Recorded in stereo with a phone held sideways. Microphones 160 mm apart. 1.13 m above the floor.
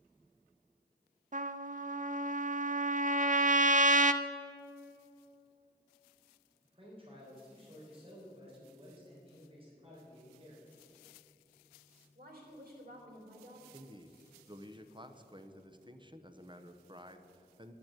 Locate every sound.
1.3 s a trumpet: 50° right (ahead or behind), 0.5 m
6.6 s a man speaking: 30° right (ahead or behind), 3.5 m
12.2 s a woman speaking: 60° right (ahead or behind), 4 m
13.7 s a man speaking: 30° right (ahead or behind), 0.7 m